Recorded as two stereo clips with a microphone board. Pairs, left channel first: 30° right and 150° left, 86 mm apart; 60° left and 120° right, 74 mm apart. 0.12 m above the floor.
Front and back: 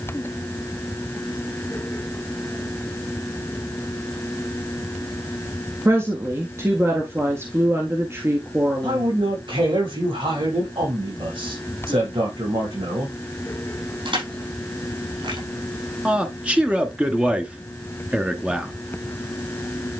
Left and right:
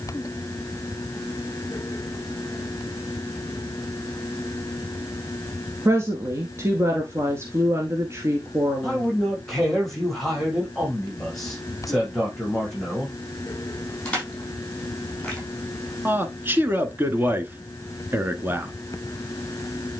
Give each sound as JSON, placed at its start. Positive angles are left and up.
{"t": 5.8, "sound": "a woman speaking", "azimuth_deg": -160, "distance_m": 1.5}
{"t": 8.8, "sound": "a man speaking", "azimuth_deg": 145, "distance_m": 7.0}
{"t": 14.1, "sound": "crushing", "azimuth_deg": 135, "distance_m": 5.5}
{"t": 16.1, "sound": "a man speaking", "azimuth_deg": -150, "distance_m": 1.3}